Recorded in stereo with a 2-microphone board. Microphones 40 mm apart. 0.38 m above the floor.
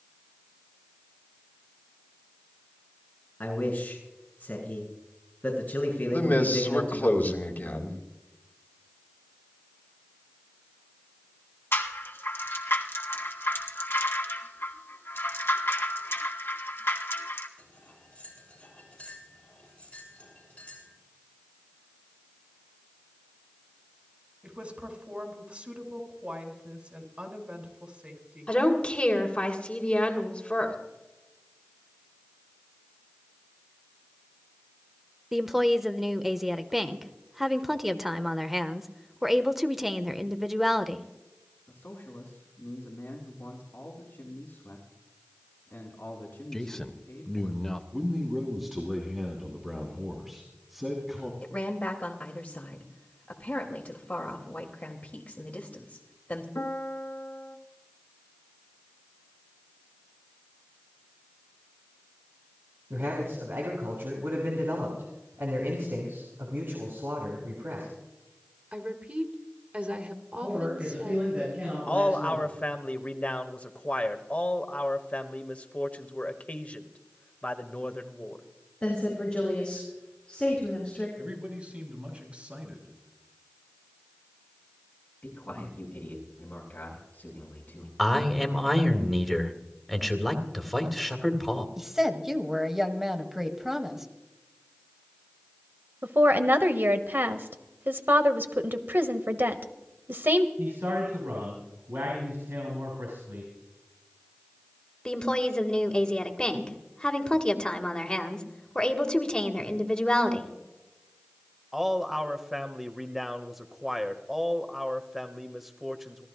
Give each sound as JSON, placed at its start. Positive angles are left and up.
{"t": 3.4, "sound": "a man speaking", "side_deg": 40, "distance_m": 6.5}
{"t": 6.1, "sound": "a man speaking", "side_deg": 55, "distance_m": 2.0}
{"t": 11.7, "sound": "a rattle", "side_deg": 70, "distance_m": 2.0}
{"t": 17.6, "sound": "cutlery clinking", "side_deg": 30, "distance_m": 7.0}
{"t": 24.4, "sound": "a woman speaking", "side_deg": -30, "distance_m": 3.5}
{"t": 28.5, "sound": "a woman speaking", "side_deg": 35, "distance_m": 1.7}
{"t": 35.3, "sound": "a woman speaking", "side_deg": 0, "distance_m": 0.9}
{"t": 41.7, "sound": "a man speaking", "side_deg": 65, "distance_m": 3.5}
{"t": 46.5, "sound": "a man speaking", "side_deg": 15, "distance_m": 1.2}
{"t": 47.9, "sound": "a man speaking", "side_deg": 0, "distance_m": 2.5}
{"t": 51.4, "sound": "a woman speaking", "side_deg": 45, "distance_m": 1.6}
{"t": 56.5, "sound": "a piano", "side_deg": 70, "distance_m": 1.6}
{"t": 62.9, "sound": "a man speaking", "side_deg": -75, "distance_m": 4.0}
{"t": 68.7, "sound": "a woman speaking", "side_deg": -30, "distance_m": 1.6}
{"t": 70.4, "sound": "a man speaking", "side_deg": -25, "distance_m": 10.0}
{"t": 71.9, "sound": "a man speaking", "side_deg": 40, "distance_m": 1.2}
{"t": 78.8, "sound": "a woman speaking", "side_deg": 25, "distance_m": 4.0}
{"t": 81.2, "sound": "a man speaking", "side_deg": -30, "distance_m": 6.5}
{"t": 85.2, "sound": "a man speaking", "side_deg": 45, "distance_m": 8.0}
{"t": 88.0, "sound": "a man speaking", "side_deg": 5, "distance_m": 2.0}
{"t": 91.8, "sound": "a woman speaking", "side_deg": -5, "distance_m": 1.6}
{"t": 96.0, "sound": "a woman speaking", "side_deg": -55, "distance_m": 1.3}
{"t": 100.6, "sound": "a man speaking", "side_deg": -70, "distance_m": 6.0}
{"t": 105.0, "sound": "a woman speaking", "side_deg": 25, "distance_m": 1.7}
{"t": 111.7, "sound": "a man speaking", "side_deg": -5, "distance_m": 1.2}